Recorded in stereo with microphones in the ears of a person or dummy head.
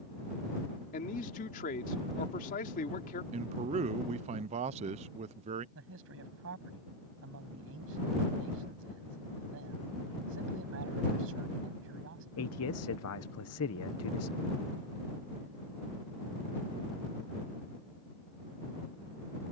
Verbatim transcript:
And these two traits are precisely what characterize. In Peru, we find vases with very. The history of property among the ancient nations and land, simply a matter of concern and curiosity. Aetius advised Placidia to dis-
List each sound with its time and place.
0.9 s a man speaking: 45° left (ahead or behind)
3.3 s a man speaking: 30° right (ahead or behind)
5.8 s a man speaking: 70° right (ahead or behind)
12.4 s a man speaking: 70° left (ahead or behind)